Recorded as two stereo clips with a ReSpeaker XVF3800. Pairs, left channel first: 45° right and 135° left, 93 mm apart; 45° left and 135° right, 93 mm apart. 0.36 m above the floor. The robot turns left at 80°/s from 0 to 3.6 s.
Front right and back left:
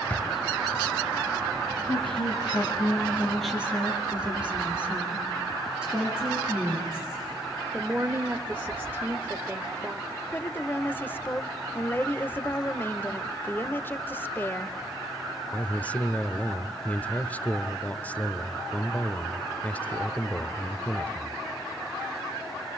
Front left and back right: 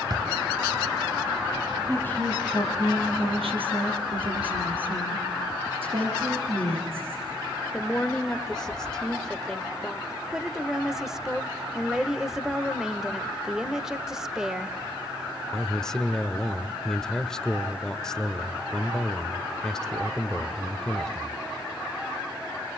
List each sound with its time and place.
0.1 s a drawer: 110° right, 1.0 m; by 0.3 s 125° right, 1.0 m
1.9 s a woman speaking: 10° right, 5 m; by 5.2 s 145° right, 5 m
5.8 s a woman speaking: 140° right, 8.5 m
7.7 s a woman speaking: 115° left, 1.0 m
10.1 s a woman speaking: 60° right, 0.8 m
15.5 s a man speaking: 25° right, 0.8 m